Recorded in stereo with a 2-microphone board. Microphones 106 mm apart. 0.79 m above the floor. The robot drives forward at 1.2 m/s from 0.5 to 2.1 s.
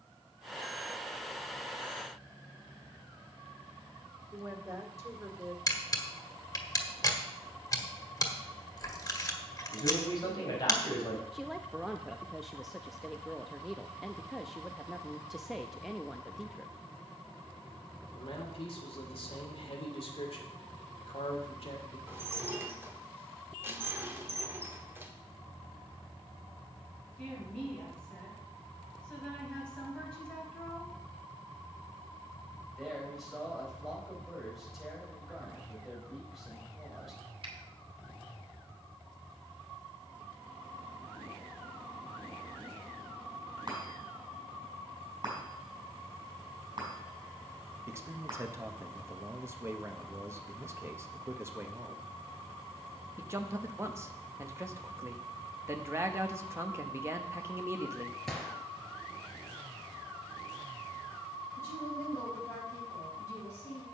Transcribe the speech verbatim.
Went back to her bed. She's going through something? A doctor is like... She liked Veronica because she was such a steady girl at her needle, and because she would have nothing to say to anyone but Dietrich. The mantelpiece was of the same heavy description, carved rejected. Dear me, I said. So then I have some virtues after all? There he saw a flock of birds tearing the garnet with their beaks and claws. Experience had taught them that the longest way round was, in this case, the quickest way home. He jumped up at once and dressed quickly, then dragged out his trunk and began packing immediately. But you will mingle with our people, and you will see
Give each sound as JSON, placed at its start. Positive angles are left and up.
{"t": 4.3, "sound": "a woman speaking", "side_deg": -30, "distance_m": 1.9}
{"t": 5.7, "sound": "a camera shutter", "side_deg": 35, "distance_m": 1.3}
{"t": 9.7, "sound": "a man speaking", "side_deg": 40, "distance_m": 4.0}
{"t": 11.3, "sound": "a woman speaking", "side_deg": 0, "distance_m": 0.5}
{"t": 18.1, "sound": "a man speaking", "side_deg": 65, "distance_m": 2.5}
{"t": 22.1, "sound": "dishes clattering", "side_deg": -20, "distance_m": 1.2}
{"t": 27.2, "sound": "a woman speaking", "side_deg": 10, "distance_m": 5.5}
{"t": 32.8, "sound": "a man speaking", "side_deg": 0, "distance_m": 4.0}
{"t": 37.4, "sound": "a finger snap", "side_deg": -55, "distance_m": 2.5}
{"t": 43.7, "sound": "a chime", "side_deg": -40, "distance_m": 4.0}
{"t": 47.9, "sound": "a man speaking", "side_deg": -25, "distance_m": 0.9}
{"t": 53.2, "sound": "a man speaking", "side_deg": -25, "distance_m": 0.9}
{"t": 58.3, "sound": "a gunshot", "side_deg": 5, "distance_m": 2.5}
{"t": 61.6, "sound": "a woman speaking", "side_deg": 25, "distance_m": 5.5}